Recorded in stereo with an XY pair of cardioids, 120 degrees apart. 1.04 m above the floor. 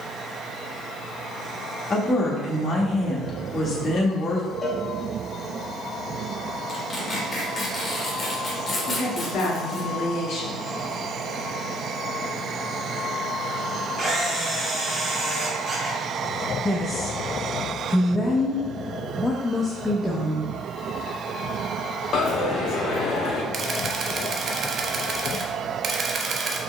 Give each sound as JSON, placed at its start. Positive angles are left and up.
{"t": 1.9, "sound": "a woman speaking", "azimuth_deg": 35, "distance_m": 1.4}
{"t": 4.6, "sound": "a cowbell", "azimuth_deg": 15, "distance_m": 1.3}
{"t": 6.7, "sound": "tearing paper", "azimuth_deg": 20, "distance_m": 1.4}
{"t": 8.9, "sound": "a woman speaking", "azimuth_deg": 65, "distance_m": 1.8}
{"t": 14.0, "sound": "a camera shutter", "azimuth_deg": -30, "distance_m": 2.0}
{"t": 16.6, "sound": "a woman speaking", "azimuth_deg": 15, "distance_m": 0.6}
{"t": 22.1, "sound": "a dropped coin", "azimuth_deg": 55, "distance_m": 0.9}
{"t": 23.5, "sound": "a camera shutter", "azimuth_deg": -45, "distance_m": 0.7}